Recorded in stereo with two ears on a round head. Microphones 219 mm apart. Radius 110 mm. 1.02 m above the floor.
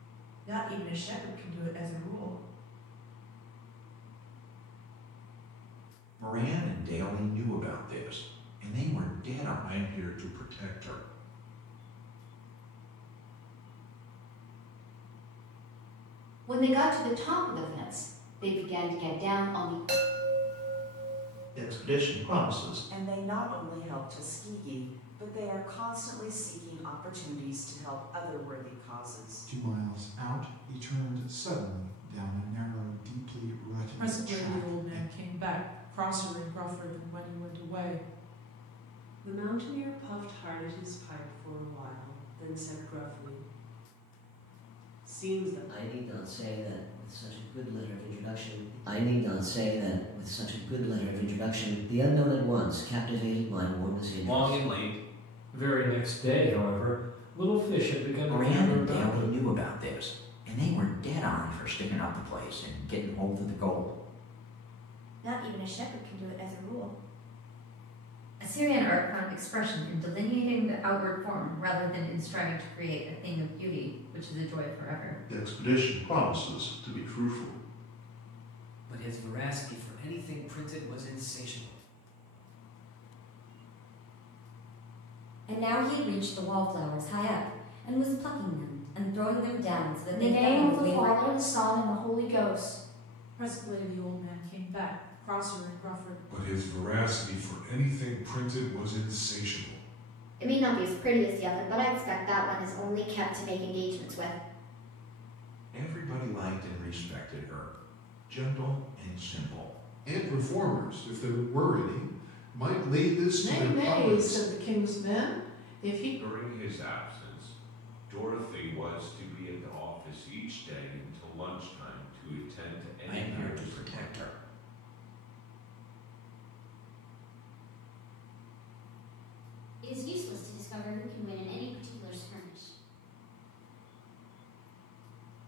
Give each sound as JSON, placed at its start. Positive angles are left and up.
{"t": 0.5, "sound": "a woman speaking", "side_deg": -25, "distance_m": 1.6}
{"t": 6.2, "sound": "a man speaking", "side_deg": -65, "distance_m": 1.3}
{"t": 9.6, "sound": "a man speaking", "side_deg": -15, "distance_m": 0.6}
{"t": 16.5, "sound": "a woman speaking", "side_deg": -20, "distance_m": 1.9}
{"t": 19.9, "sound": "a chime", "side_deg": -40, "distance_m": 0.6}
{"t": 21.6, "sound": "a man speaking", "side_deg": -30, "distance_m": 1.9}
{"t": 22.9, "sound": "a woman speaking", "side_deg": -30, "distance_m": 1.6}
{"t": 29.5, "sound": "a man speaking", "side_deg": -50, "distance_m": 0.6}
{"t": 34.0, "sound": "a woman speaking", "side_deg": -65, "distance_m": 0.6}
{"t": 39.2, "sound": "a woman speaking", "side_deg": -30, "distance_m": 1.0}
{"t": 45.7, "sound": "a man speaking", "side_deg": 35, "distance_m": 1.7}
{"t": 48.9, "sound": "a man speaking", "side_deg": -15, "distance_m": 0.6}
{"t": 54.2, "sound": "a man speaking", "side_deg": 10, "distance_m": 0.9}
{"t": 55.5, "sound": "a man speaking", "side_deg": 15, "distance_m": 0.9}
{"t": 58.3, "sound": "a man speaking", "side_deg": 45, "distance_m": 0.8}
{"t": 65.2, "sound": "a woman speaking", "side_deg": -50, "distance_m": 0.7}
{"t": 68.4, "sound": "a woman speaking", "side_deg": -15, "distance_m": 1.8}
{"t": 75.3, "sound": "a man speaking", "side_deg": 20, "distance_m": 1.1}
{"t": 78.9, "sound": "a man speaking", "side_deg": 50, "distance_m": 0.8}
{"t": 85.5, "sound": "a woman speaking", "side_deg": 20, "distance_m": 0.9}
{"t": 90.1, "sound": "a woman speaking", "side_deg": 35, "distance_m": 1.1}
{"t": 93.4, "sound": "a woman speaking", "side_deg": -30, "distance_m": 1.2}
{"t": 96.3, "sound": "a man speaking", "side_deg": -10, "distance_m": 1.6}
{"t": 100.4, "sound": "a woman speaking", "side_deg": -35, "distance_m": 1.4}
{"t": 105.7, "sound": "a man speaking", "side_deg": 0, "distance_m": 1.8}
{"t": 110.1, "sound": "a man speaking", "side_deg": 5, "distance_m": 1.4}
{"t": 113.4, "sound": "a woman speaking", "side_deg": 30, "distance_m": 0.8}
{"t": 116.2, "sound": "a man speaking", "side_deg": -10, "distance_m": 1.6}
{"t": 123.1, "sound": "a man speaking", "side_deg": -35, "distance_m": 0.6}
{"t": 129.8, "sound": "a woman speaking", "side_deg": 25, "distance_m": 1.6}